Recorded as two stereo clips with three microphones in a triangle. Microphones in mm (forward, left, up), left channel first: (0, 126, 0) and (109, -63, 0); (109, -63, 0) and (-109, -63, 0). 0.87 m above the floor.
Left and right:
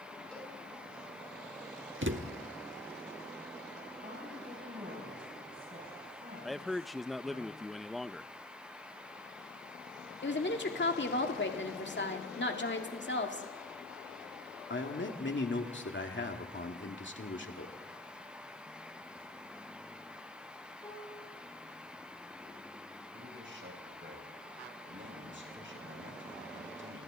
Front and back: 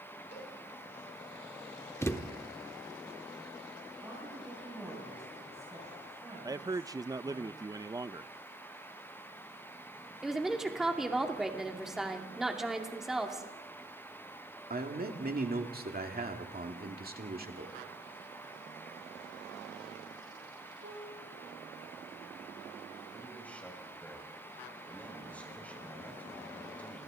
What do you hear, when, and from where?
0.3 s a cowbell: 35° left, 6 m
2.0 s a thud: 80° right, 1.1 m
4.0 s a woman speaking: 105° right, 6.5 m
6.4 s a man speaking: 150° right, 0.5 m
10.2 s a woman speaking: 90° left, 2 m
14.7 s a man speaking: 140° left, 2.0 m
20.8 s a piano: 170° right, 8 m
23.1 s a man speaking: 85° right, 5 m